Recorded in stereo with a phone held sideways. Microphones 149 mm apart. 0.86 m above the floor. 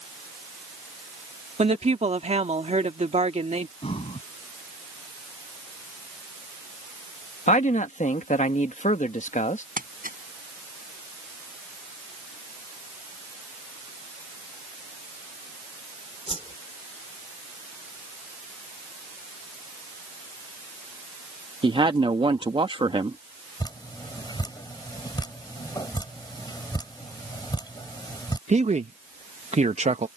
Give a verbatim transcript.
When the people of Hamel heard of the bargain, they... I do not think that I need further discuss. He had no one to watch for him. Pee-wee, Peter chuckled.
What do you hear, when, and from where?
1.6 s a woman speaking: 50° right (ahead or behind)
3.8 s breathing: 40° left (ahead or behind)
7.5 s a man speaking: 55° left (ahead or behind)
9.8 s crumpling: 75° right (ahead or behind)
16.3 s a whoosh: 40° left (ahead or behind)
21.6 s a woman speaking: 35° right (ahead or behind)
23.6 s dripping: 30° left (ahead or behind)
28.5 s a man speaking: 50° right (ahead or behind)